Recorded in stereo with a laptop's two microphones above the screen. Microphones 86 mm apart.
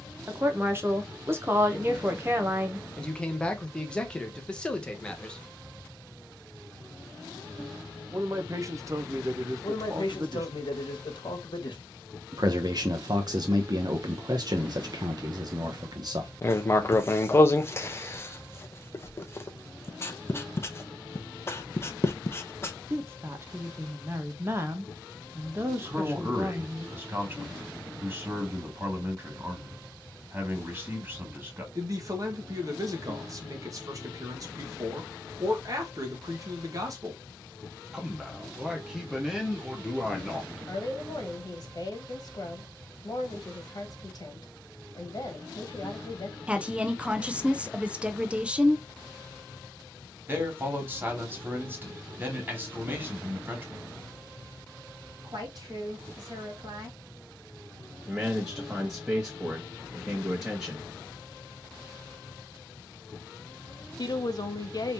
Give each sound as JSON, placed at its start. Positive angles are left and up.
{"t": 0.3, "sound": "a woman speaking", "side_deg": -30, "distance_m": 0.6}
{"t": 3.0, "sound": "a man speaking", "side_deg": 10, "distance_m": 0.7}
{"t": 8.1, "sound": "a man speaking", "side_deg": -40, "distance_m": 0.5}
{"t": 9.6, "sound": "a man speaking", "side_deg": 60, "distance_m": 1.3}
{"t": 12.3, "sound": "a man speaking", "side_deg": -50, "distance_m": 0.7}
{"t": 16.4, "sound": "writing", "side_deg": 30, "distance_m": 0.7}
{"t": 22.9, "sound": "a woman speaking", "side_deg": -30, "distance_m": 0.5}
{"t": 25.9, "sound": "a man speaking", "side_deg": -25, "distance_m": 2.0}
{"t": 31.8, "sound": "a man speaking", "side_deg": -45, "distance_m": 1.0}
{"t": 37.9, "sound": "a man speaking", "side_deg": -5, "distance_m": 0.6}
{"t": 40.7, "sound": "a woman speaking", "side_deg": 45, "distance_m": 1.8}
{"t": 46.5, "sound": "a woman speaking", "side_deg": -15, "distance_m": 0.6}
{"t": 50.3, "sound": "a man speaking", "side_deg": -25, "distance_m": 2.0}
{"t": 55.2, "sound": "a woman speaking", "side_deg": -50, "distance_m": 2.0}
{"t": 58.1, "sound": "a man speaking", "side_deg": -10, "distance_m": 1.3}
{"t": 64.0, "sound": "a woman speaking", "side_deg": 50, "distance_m": 0.7}